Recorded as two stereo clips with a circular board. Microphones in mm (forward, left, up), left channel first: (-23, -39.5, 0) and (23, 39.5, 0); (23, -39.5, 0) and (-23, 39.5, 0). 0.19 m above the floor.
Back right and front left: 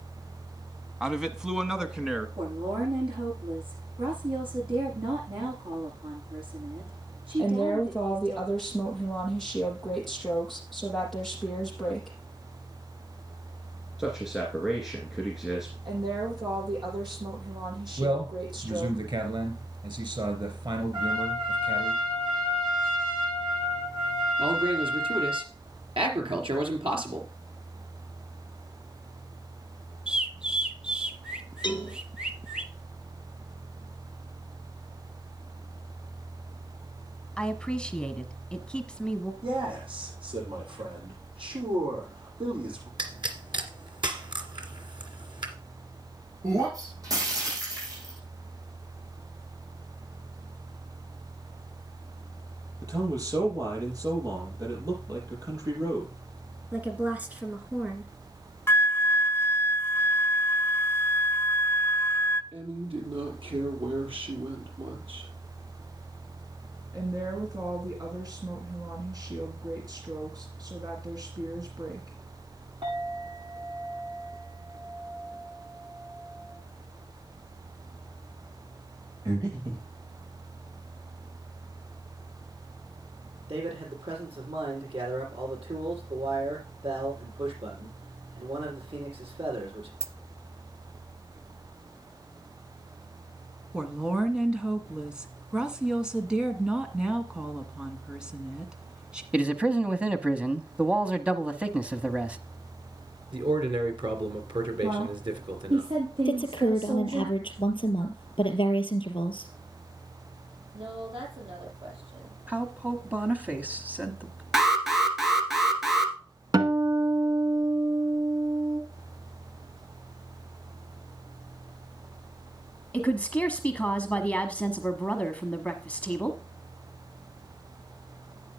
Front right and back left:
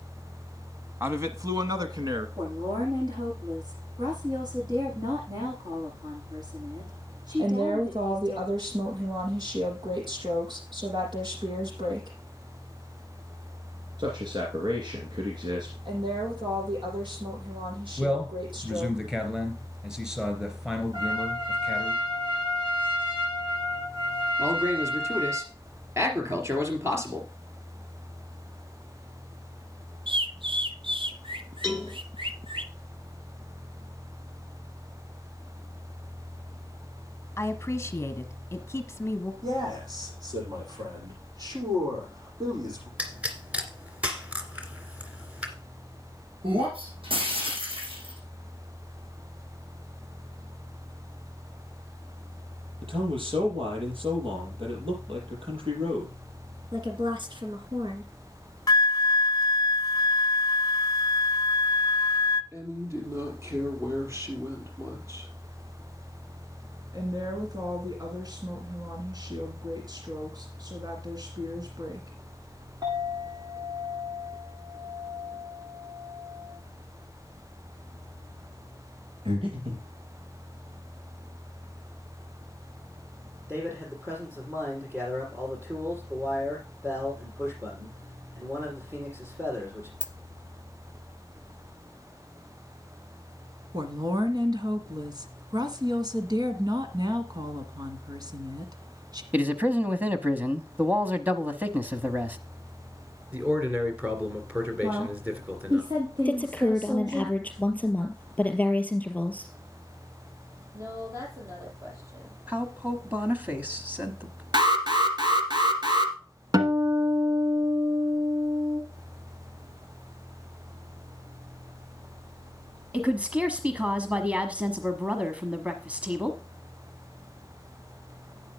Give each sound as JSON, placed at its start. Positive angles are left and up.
{"t": 1.0, "sound": "a man speaking", "azimuth_deg": 135, "distance_m": 1.0}
{"t": 2.4, "sound": "a woman speaking", "azimuth_deg": 80, "distance_m": 9.0}
{"t": 7.4, "sound": "a woman speaking", "azimuth_deg": 155, "distance_m": 6.0}
{"t": 14.0, "sound": "a man speaking", "azimuth_deg": 145, "distance_m": 2.5}
{"t": 15.8, "sound": "a woman speaking", "azimuth_deg": 90, "distance_m": 8.5}
{"t": 18.0, "sound": "a man speaking", "azimuth_deg": 35, "distance_m": 3.0}
{"t": 20.9, "sound": "a trumpet", "azimuth_deg": 90, "distance_m": 9.5}
{"t": 24.4, "sound": "a man speaking", "azimuth_deg": 60, "distance_m": 3.5}
{"t": 30.1, "sound": "a bird", "azimuth_deg": 140, "distance_m": 1.0}
{"t": 31.6, "sound": "a cowbell", "azimuth_deg": -145, "distance_m": 2.5}
{"t": 37.4, "sound": "a woman speaking", "azimuth_deg": -50, "distance_m": 1.2}
{"t": 39.4, "sound": "a man speaking", "azimuth_deg": 80, "distance_m": 9.5}
{"t": 43.0, "sound": "a pop", "azimuth_deg": 45, "distance_m": 2.5}
{"t": 46.4, "sound": "breaking glass", "azimuth_deg": 110, "distance_m": 6.0}
{"t": 52.8, "sound": "a man speaking", "azimuth_deg": 105, "distance_m": 5.5}
{"t": 56.7, "sound": "a woman speaking", "azimuth_deg": 130, "distance_m": 2.5}
{"t": 58.7, "sound": "a flute", "azimuth_deg": -70, "distance_m": 0.7}
{"t": 62.5, "sound": "a woman speaking", "azimuth_deg": 65, "distance_m": 5.0}
{"t": 66.9, "sound": "a woman speaking", "azimuth_deg": 90, "distance_m": 2.5}
{"t": 72.8, "sound": "a clink", "azimuth_deg": 80, "distance_m": 9.0}
{"t": 79.2, "sound": "breathing", "azimuth_deg": 105, "distance_m": 5.0}
{"t": 83.5, "sound": "a man speaking", "azimuth_deg": 55, "distance_m": 6.5}
{"t": 90.0, "sound": "a dropped coin", "azimuth_deg": 10, "distance_m": 1.5}
{"t": 93.7, "sound": "a woman speaking", "azimuth_deg": 140, "distance_m": 1.9}
{"t": 99.3, "sound": "a man speaking", "azimuth_deg": 110, "distance_m": 1.0}
{"t": 103.3, "sound": "a man speaking", "azimuth_deg": 50, "distance_m": 2.5}
{"t": 104.8, "sound": "a woman speaking", "azimuth_deg": 80, "distance_m": 4.0}
{"t": 106.2, "sound": "a woman speaking", "azimuth_deg": -135, "distance_m": 3.5}
{"t": 110.7, "sound": "a woman speaking", "azimuth_deg": 65, "distance_m": 5.5}
{"t": 112.5, "sound": "a woman speaking", "azimuth_deg": 95, "distance_m": 1.5}
{"t": 114.5, "sound": "an alarm", "azimuth_deg": 150, "distance_m": 1.8}
{"t": 116.5, "sound": "a guitar", "azimuth_deg": 85, "distance_m": 1.2}
{"t": 122.9, "sound": "a woman speaking", "azimuth_deg": 180, "distance_m": 1.2}